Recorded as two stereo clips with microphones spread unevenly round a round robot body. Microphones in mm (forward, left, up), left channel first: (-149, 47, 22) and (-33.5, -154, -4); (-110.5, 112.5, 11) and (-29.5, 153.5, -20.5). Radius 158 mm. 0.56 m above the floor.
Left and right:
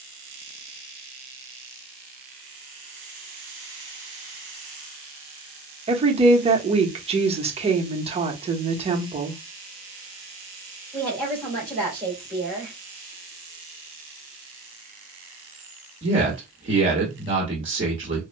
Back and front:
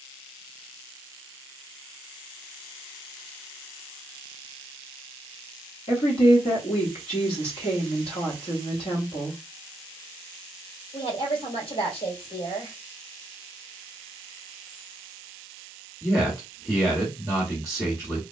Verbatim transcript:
Every day that week, Jesus came and taught in the temple. We had ever so much about Shakespeare. Yet, he added, nodding sagely,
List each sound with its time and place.
5.9 s a woman speaking: 115° right, 1.0 m
10.9 s a woman speaking: 145° right, 2.5 m
16.0 s a man speaking: 65° right, 1.2 m